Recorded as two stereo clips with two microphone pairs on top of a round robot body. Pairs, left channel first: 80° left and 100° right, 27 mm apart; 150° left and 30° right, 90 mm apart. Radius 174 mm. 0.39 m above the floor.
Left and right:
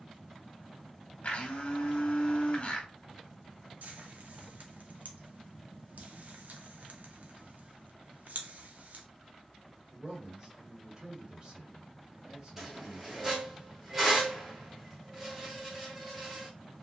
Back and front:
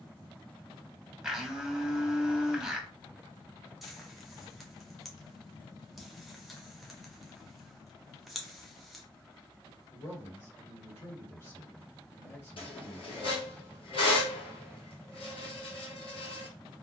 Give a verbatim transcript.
Romans didn't return to their city, Exodus twenty-seven.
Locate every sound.
1.2 s a blender: 55° left, 1.1 m
3.8 s frying: 120° right, 0.7 m
9.9 s a man speaking: 145° right, 1.9 m
12.6 s a squeak: straight behind, 0.9 m